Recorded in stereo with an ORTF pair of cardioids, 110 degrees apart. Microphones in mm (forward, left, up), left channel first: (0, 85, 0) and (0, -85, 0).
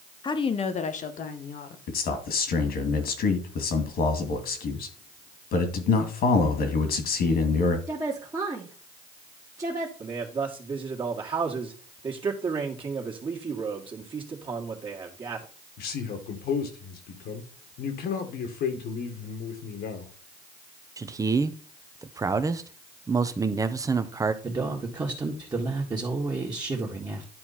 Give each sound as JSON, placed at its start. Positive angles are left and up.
{"t": 0.2, "sound": "a woman speaking", "azimuth_deg": 25, "distance_m": 1.2}
{"t": 1.9, "sound": "a man speaking", "azimuth_deg": 65, "distance_m": 2.5}
{"t": 7.9, "sound": "a woman speaking", "azimuth_deg": -15, "distance_m": 1.6}
{"t": 10.0, "sound": "a man speaking", "azimuth_deg": -30, "distance_m": 2.0}
{"t": 15.8, "sound": "a man speaking", "azimuth_deg": 70, "distance_m": 2.0}
{"t": 21.0, "sound": "a man speaking", "azimuth_deg": -20, "distance_m": 0.9}
{"t": 24.4, "sound": "a man speaking", "azimuth_deg": -20, "distance_m": 1.9}